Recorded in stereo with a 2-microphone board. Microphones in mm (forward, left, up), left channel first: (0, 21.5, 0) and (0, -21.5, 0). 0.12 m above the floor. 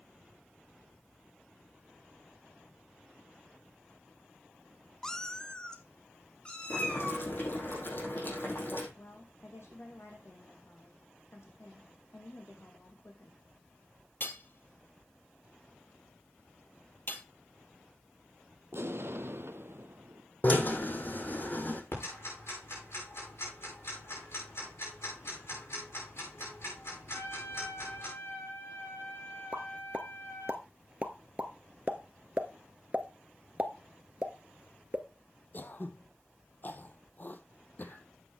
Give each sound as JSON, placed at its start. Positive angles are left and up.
{"t": 5.0, "sound": "a cat meowing", "side_deg": 15, "distance_m": 0.6}
{"t": 6.7, "sound": "boiling", "side_deg": 55, "distance_m": 6.0}
{"t": 9.0, "sound": "a woman speaking", "side_deg": 75, "distance_m": 5.0}
{"t": 14.2, "sound": "hammering", "side_deg": 50, "distance_m": 1.7}
{"t": 18.7, "sound": "an explosion", "side_deg": -70, "distance_m": 1.0}
{"t": 20.4, "sound": "a drill", "side_deg": 45, "distance_m": 2.0}
{"t": 21.9, "sound": "ticking", "side_deg": 80, "distance_m": 8.0}
{"t": 27.1, "sound": "a trumpet", "side_deg": 65, "distance_m": 2.5}
{"t": 29.5, "sound": "a pop", "side_deg": -30, "distance_m": 1.2}
{"t": 35.5, "sound": "throat clearing", "side_deg": 45, "distance_m": 1.2}